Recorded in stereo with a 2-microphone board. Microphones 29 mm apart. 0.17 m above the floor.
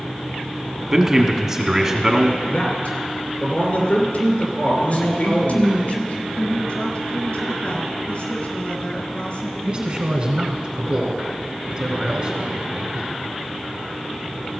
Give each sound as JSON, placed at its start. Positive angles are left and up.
{"t": 0.9, "sound": "a man speaking", "side_deg": -20, "distance_m": 1.0}
{"t": 2.4, "sound": "a man speaking", "side_deg": 55, "distance_m": 2.5}
{"t": 4.8, "sound": "a man speaking", "side_deg": 50, "distance_m": 2.5}
{"t": 6.3, "sound": "a woman speaking", "side_deg": 45, "distance_m": 1.7}
{"t": 9.6, "sound": "a man speaking", "side_deg": -35, "distance_m": 1.8}